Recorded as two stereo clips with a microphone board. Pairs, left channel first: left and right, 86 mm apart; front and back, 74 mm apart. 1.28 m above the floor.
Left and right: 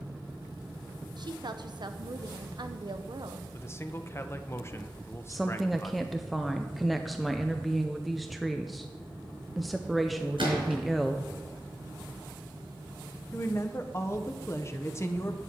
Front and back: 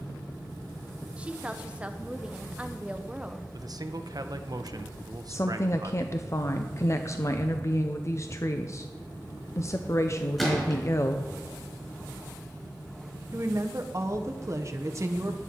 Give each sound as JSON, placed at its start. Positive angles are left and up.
{"t": 1.2, "sound": "a woman speaking", "azimuth_deg": -105, "distance_m": 0.7}
{"t": 3.5, "sound": "a man speaking", "azimuth_deg": 150, "distance_m": 0.7}
{"t": 5.3, "sound": "a woman speaking", "azimuth_deg": 0, "distance_m": 0.5}
{"t": 10.4, "sound": "a gunshot", "azimuth_deg": -85, "distance_m": 3.5}
{"t": 13.3, "sound": "a woman speaking", "azimuth_deg": 140, "distance_m": 0.9}